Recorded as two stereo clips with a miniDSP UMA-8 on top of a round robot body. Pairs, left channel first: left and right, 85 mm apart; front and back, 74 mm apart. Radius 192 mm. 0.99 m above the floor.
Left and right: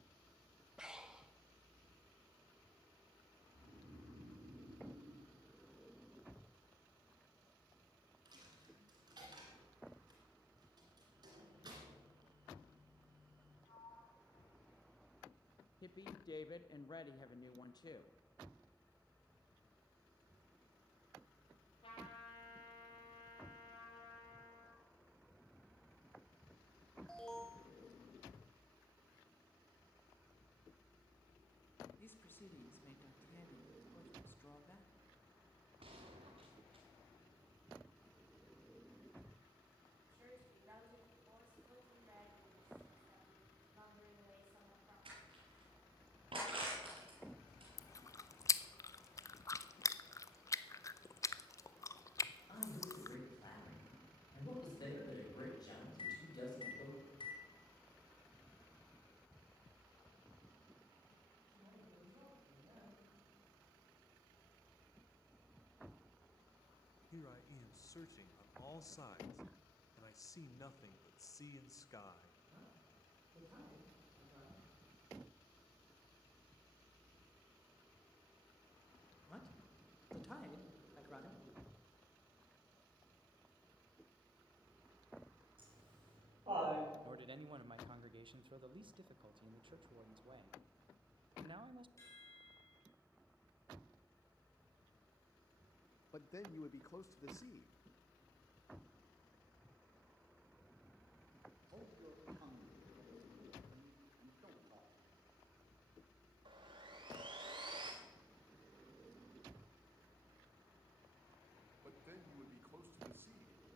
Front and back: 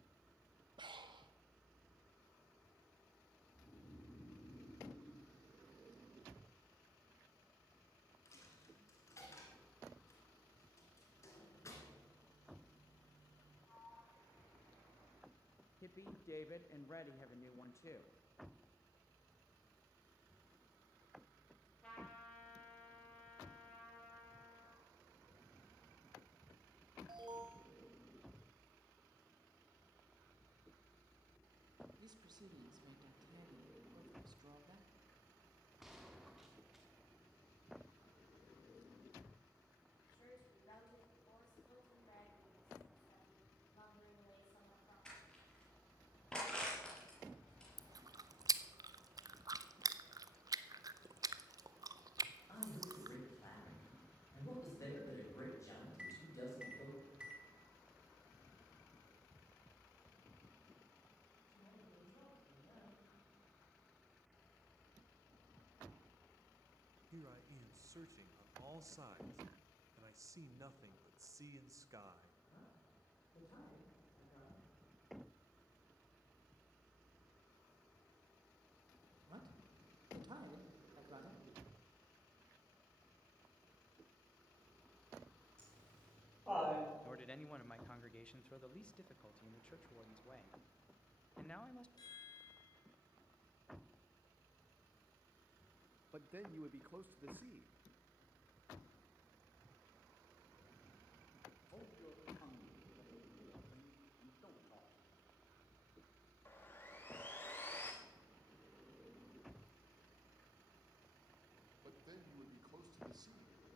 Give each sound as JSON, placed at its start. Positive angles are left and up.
{"t": 0.8, "sound": "breathing", "azimuth_deg": -175, "distance_m": 0.8}
{"t": 3.5, "sound": "snoring", "azimuth_deg": -50, "distance_m": 7.5}
{"t": 8.2, "sound": "a dropped coin", "azimuth_deg": -50, "distance_m": 2.0}
{"t": 13.7, "sound": "a sliding door", "azimuth_deg": 65, "distance_m": 8.0}
{"t": 15.8, "sound": "a woman speaking", "azimuth_deg": 50, "distance_m": 0.6}
{"t": 21.8, "sound": "a trumpet", "azimuth_deg": 75, "distance_m": 5.5}
{"t": 27.1, "sound": "an alarm", "azimuth_deg": 170, "distance_m": 2.5}
{"t": 32.0, "sound": "a woman speaking", "azimuth_deg": 155, "distance_m": 1.6}
{"t": 35.8, "sound": "a gunshot", "azimuth_deg": -95, "distance_m": 0.7}
{"t": 40.1, "sound": "a woman speaking", "azimuth_deg": -30, "distance_m": 8.5}
{"t": 45.0, "sound": "crushing", "azimuth_deg": -80, "distance_m": 5.5}
{"t": 47.8, "sound": "chewing", "azimuth_deg": 140, "distance_m": 0.7}
{"t": 52.5, "sound": "a man speaking", "azimuth_deg": 50, "distance_m": 6.0}
{"t": 56.0, "sound": "a microwave", "azimuth_deg": 100, "distance_m": 2.5}
{"t": 61.5, "sound": "a woman speaking", "azimuth_deg": -45, "distance_m": 7.0}
{"t": 67.1, "sound": "a man speaking", "azimuth_deg": 135, "distance_m": 0.9}
{"t": 72.5, "sound": "a man speaking", "azimuth_deg": -30, "distance_m": 4.0}
{"t": 79.3, "sound": "a man speaking", "azimuth_deg": 175, "distance_m": 2.5}
{"t": 85.6, "sound": "laughter", "azimuth_deg": -85, "distance_m": 6.0}
{"t": 87.0, "sound": "a man speaking", "azimuth_deg": -75, "distance_m": 0.9}
{"t": 92.0, "sound": "a chime", "azimuth_deg": 30, "distance_m": 5.5}
{"t": 96.1, "sound": "a man speaking", "azimuth_deg": 125, "distance_m": 0.6}
{"t": 101.7, "sound": "a man speaking", "azimuth_deg": -50, "distance_m": 2.5}
{"t": 106.5, "sound": "sawing", "azimuth_deg": -60, "distance_m": 0.5}
{"t": 111.8, "sound": "a man speaking", "azimuth_deg": -155, "distance_m": 1.6}